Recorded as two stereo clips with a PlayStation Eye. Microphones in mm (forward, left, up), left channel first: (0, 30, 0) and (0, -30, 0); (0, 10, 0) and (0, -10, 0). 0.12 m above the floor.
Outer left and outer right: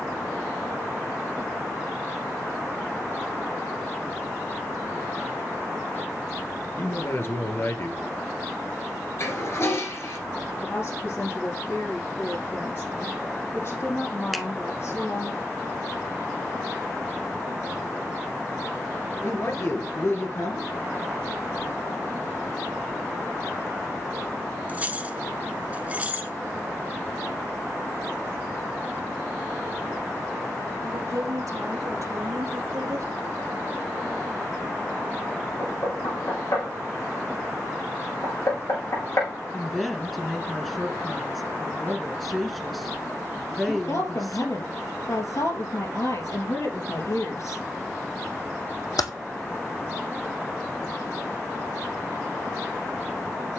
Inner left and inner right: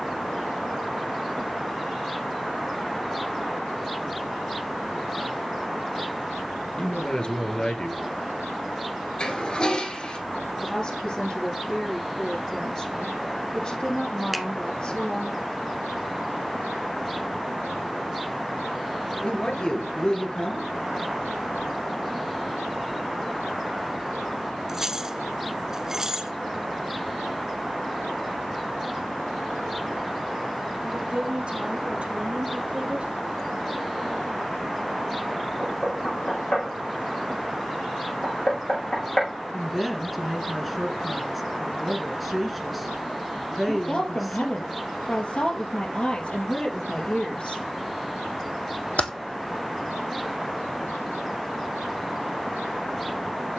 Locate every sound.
6.8 s a man speaking: 45° left (ahead or behind), 2.0 m
9.2 s a toilet flushing: 45° left (ahead or behind), 2 m
10.6 s a woman speaking: 45° left (ahead or behind), 5 m
14.3 s a finger snap: centre (ahead or behind), 0.9 m
19.2 s a man speaking: 45° left (ahead or behind), 2.5 m
24.7 s keys jangling: 25° right (ahead or behind), 0.8 m
30.8 s a woman speaking: 65° right (ahead or behind), 2.5 m
35.6 s knocking: 55° left (ahead or behind), 6 m
39.5 s a woman speaking: centre (ahead or behind), 1.4 m
43.7 s a woman speaking: 60° left (ahead or behind), 3.5 m
49.0 s typing on a keyboard: 80° left, 0.9 m